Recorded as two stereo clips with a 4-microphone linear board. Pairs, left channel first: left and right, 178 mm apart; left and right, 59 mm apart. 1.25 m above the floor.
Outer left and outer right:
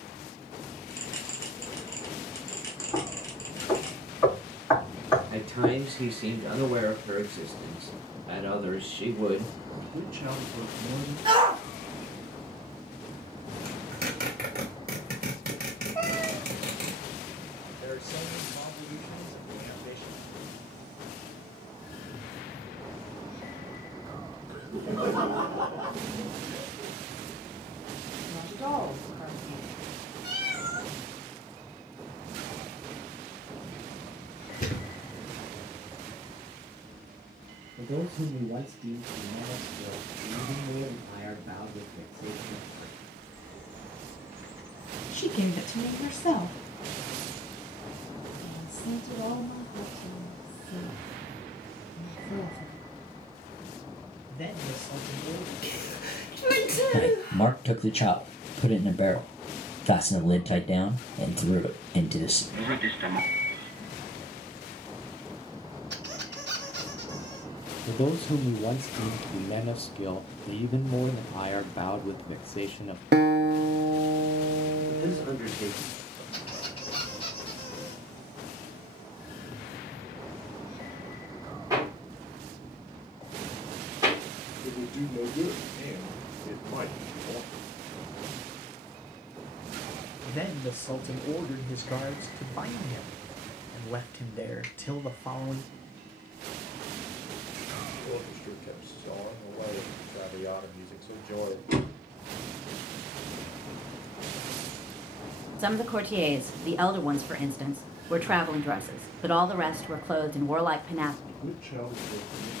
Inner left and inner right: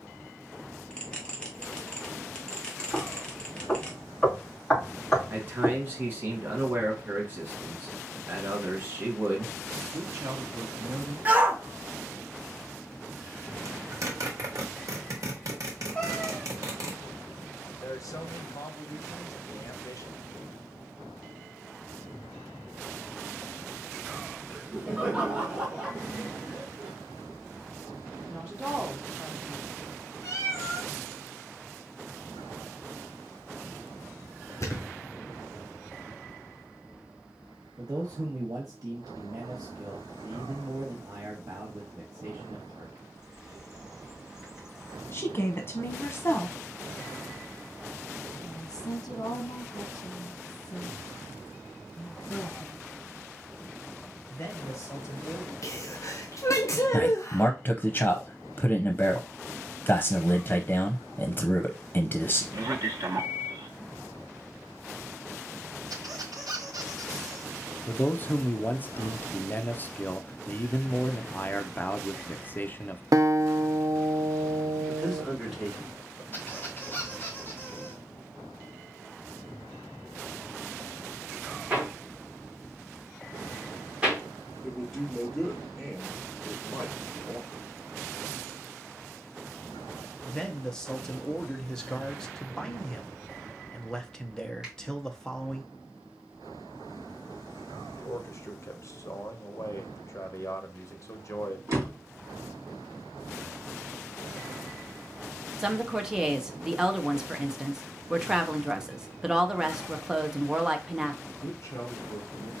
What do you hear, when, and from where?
0.9 s a bell: 15° left (ahead or behind), 1.4 m
2.9 s knocking: 10° left (ahead or behind), 3.5 m
5.3 s a man speaking: 30° right (ahead or behind), 1.2 m
9.8 s a man speaking: 55° right (ahead or behind), 1.1 m
11.2 s a shout: 25° right (ahead or behind), 1.1 m
13.7 s a zipper: 55° right (ahead or behind), 1.7 m
15.9 s a cat meowing: 15° left (ahead or behind), 1.3 m
17.8 s a man speaking: 65° left (ahead or behind), 1.1 m
24.5 s laughter: 15° right (ahead or behind), 1.4 m
28.3 s a woman speaking: 15° right (ahead or behind), 3 m
30.2 s a cat meowing: 65° left (ahead or behind), 2.5 m
34.6 s a thud: 50° left (ahead or behind), 1.5 m
37.8 s a man speaking: 75° right (ahead or behind), 1.4 m
43.1 s a bird: 15° right (ahead or behind), 2.5 m
45.1 s a woman speaking: 45° left (ahead or behind), 0.7 m
48.4 s a woman speaking: 80° left, 1.1 m
54.3 s a man speaking: 50° left (ahead or behind), 2.5 m
55.6 s a sneeze: 60° left (ahead or behind), 0.6 m
56.9 s a man speaking: 35° left (ahead or behind), 0.6 m
62.5 s a man speaking: 80° right, 0.7 m
65.9 s a squeak: 80° right, 0.9 m
67.9 s a man speaking: 30° left (ahead or behind), 0.5 m
73.1 s a guitar: 70° right (ahead or behind), 0.6 m
74.9 s a man speaking: 5° left (ahead or behind), 3 m
76.3 s a squeak: 30° left (ahead or behind), 1.2 m
81.7 s hammering: 20° right (ahead or behind), 2.5 m
84.6 s a man speaking: centre (ahead or behind), 3 m
90.2 s a man speaking: 10° left (ahead or behind), 0.8 m
94.6 s a finger snap: 5° right (ahead or behind), 3 m
98.0 s a man speaking: 55° left (ahead or behind), 0.9 m
101.7 s a door slam: 55° right (ahead or behind), 2.5 m
105.6 s a woman speaking: 10° right (ahead or behind), 0.8 m
111.3 s a man speaking: 50° left (ahead or behind), 0.9 m